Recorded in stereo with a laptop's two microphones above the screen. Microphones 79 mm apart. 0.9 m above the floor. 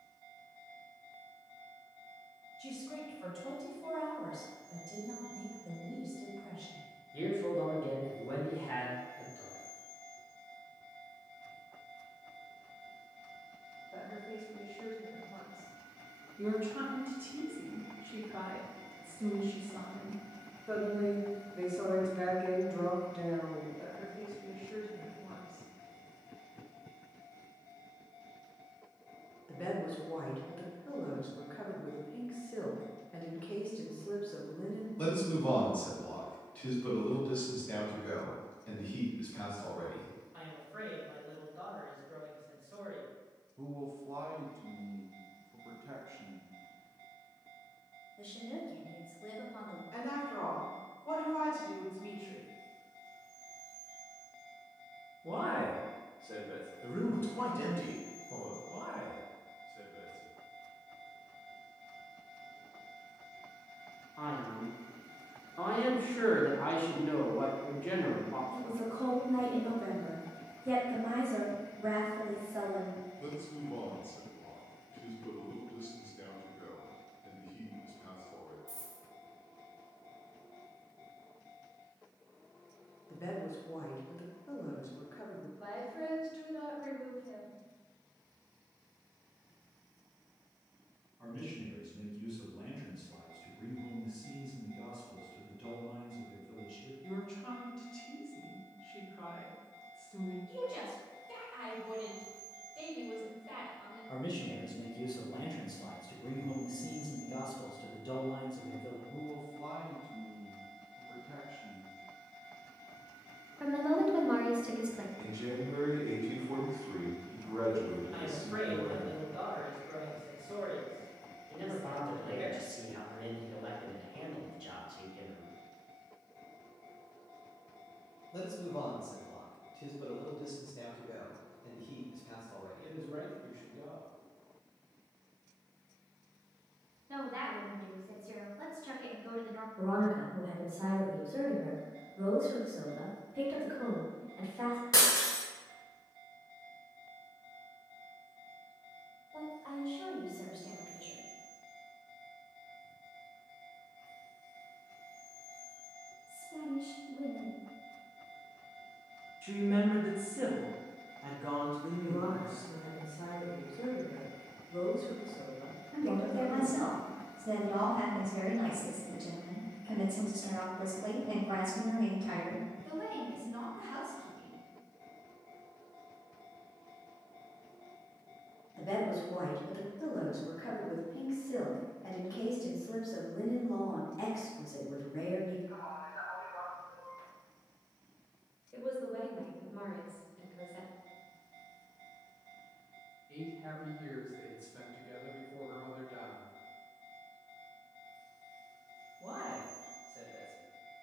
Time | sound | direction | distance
2.6 | a woman speaking | centre (ahead or behind) | 1.5 m
7.1 | a man speaking | 30° left (ahead or behind) | 0.9 m
13.9 | a woman speaking | 50° left (ahead or behind) | 1.0 m
16.4 | a woman speaking | 25° right (ahead or behind) | 0.7 m
20.7 | a woman speaking | 5° right (ahead or behind) | 0.5 m
23.8 | a woman speaking | 10° left (ahead or behind) | 1.1 m
29.5 | a woman speaking | 20° left (ahead or behind) | 0.6 m
35.0 | a man speaking | 15° left (ahead or behind) | 1.2 m
40.3 | a woman speaking | 25° right (ahead or behind) | 1.5 m
43.6 | a man speaking | 35° right (ahead or behind) | 0.5 m
48.2 | a woman speaking | 20° left (ahead or behind) | 0.5 m
49.9 | a woman speaking | 35° left (ahead or behind) | 1.2 m
55.2 | a man speaking | 75° right (ahead or behind) | 0.9 m
56.8 | a man speaking | 30° left (ahead or behind) | 0.6 m
58.6 | a man speaking | 5° right (ahead or behind) | 1.5 m
64.2 | a man speaking | 20° left (ahead or behind) | 0.6 m
68.5 | a woman speaking | 30° right (ahead or behind) | 0.9 m
73.2 | a man speaking | 25° left (ahead or behind) | 0.6 m
78.7 | a dropped coin | 55° right (ahead or behind) | 0.9 m
83.1 | a woman speaking | 35° left (ahead or behind) | 0.5 m
85.6 | a woman speaking | 10° right (ahead or behind) | 1.5 m
91.2 | a man speaking | 15° right (ahead or behind) | 1.7 m
97.0 | a woman speaking | 10° left (ahead or behind) | 0.6 m
100.5 | a woman speaking | 10° right (ahead or behind) | 1.6 m
104.1 | a man speaking | 60° left (ahead or behind) | 0.6 m
109.1 | a man speaking | 10° right (ahead or behind) | 1.6 m
113.6 | a woman speaking | 15° right (ahead or behind) | 0.5 m
115.2 | a man speaking | 40° right (ahead or behind) | 0.7 m
118.1 | a woman speaking | 5° right (ahead or behind) | 0.7 m
121.5 | a man speaking | 10° right (ahead or behind) | 1.4 m
128.3 | a man speaking | 50° left (ahead or behind) | 0.5 m
132.8 | a man speaking | 35° right (ahead or behind) | 0.9 m
137.1 | a woman speaking | 35° right (ahead or behind) | 1.2 m
139.8 | a woman speaking | 25° right (ahead or behind) | 1.4 m
144.9 | breaking glass | 45° left (ahead or behind) | 0.8 m
149.3 | a woman speaking | 55° right (ahead or behind) | 1.5 m
156.3 | a woman speaking | 55° right (ahead or behind) | 1.5 m
159.4 | a woman speaking | 25° right (ahead or behind) | 0.6 m
162.1 | a woman speaking | 65° left (ahead or behind) | 0.8 m
165.9 | a woman speaking | 60° right (ahead or behind) | 1.0 m
172.8 | a woman speaking | 25° right (ahead or behind) | 1.4 m
178.8 | a woman speaking | 45° left (ahead or behind) | 1.1 m
185.7 | a man speaking | 45° left (ahead or behind) | 0.9 m
188.7 | a woman speaking | 20° left (ahead or behind) | 0.8 m
193.3 | a man speaking | 20° right (ahead or behind) | 1.4 m
199.2 | a man speaking | 35° right (ahead or behind) | 0.9 m